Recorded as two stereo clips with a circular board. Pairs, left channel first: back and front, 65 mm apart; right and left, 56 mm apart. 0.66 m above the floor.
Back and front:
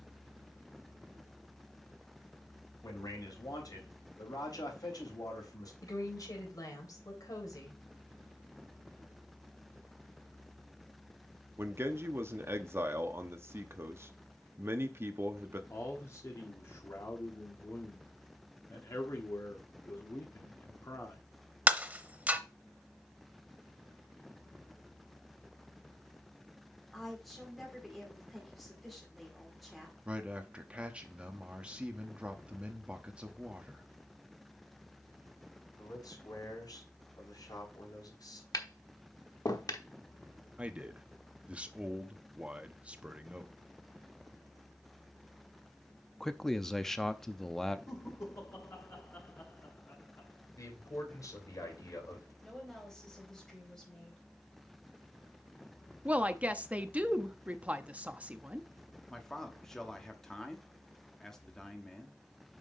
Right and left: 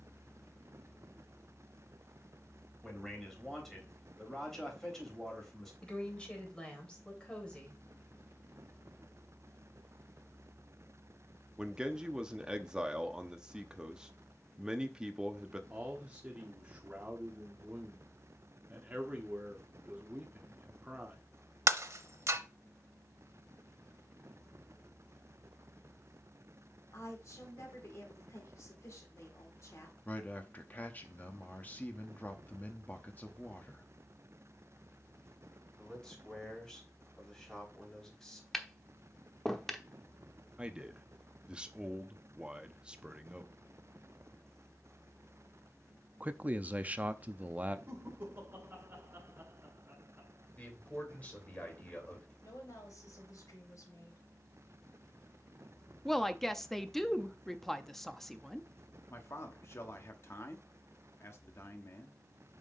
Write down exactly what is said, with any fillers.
When rain is wanted, the Raja fetches water from the... The green-shaded lamps look cozy. When Genji was in exile on the seacoast, many people had been... All the city was shrouded in gloom, and everywhere was weeping and crying. I shall never be able to thank you sufficiently, old chap. Right after catching them, our seamen dropped them in buckets of water. The lit squares of the shop windows... I did. This old, wide, spurting oak. Quickly as I shot to the lap... The importance of the idea of... No analysis of his dream was made. Well, I guess they do, replied the saucy one. My father, shall I have time? Asked the dying man.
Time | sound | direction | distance
2.8 | a man speaking | 175° right | 3.5 m
5.8 | a woman speaking | 165° right | 3.5 m
11.6 | a man speaking | 25° left | 0.7 m
15.7 | a man speaking | 150° left | 1.1 m
21.7 | breaking glass | 65° left | 0.8 m
26.9 | a woman speaking | 90° right | 2 m
30.1 | a man speaking | 60° right | 0.9 m
35.8 | a man speaking | 170° right | 4 m
38.5 | tapping | 175° right | 1.0 m
40.6 | a man speaking | 45° left | 0.7 m
46.2 | a man speaking | 105° left | 0.5 m
47.9 | laughter | 145° left | 2 m
50.6 | a man speaking | 155° right | 3.5 m
52.4 | a woman speaking | 95° right | 4 m
56.0 | a woman speaking | 10° right | 0.6 m
59.1 | a man speaking | 100° right | 1.0 m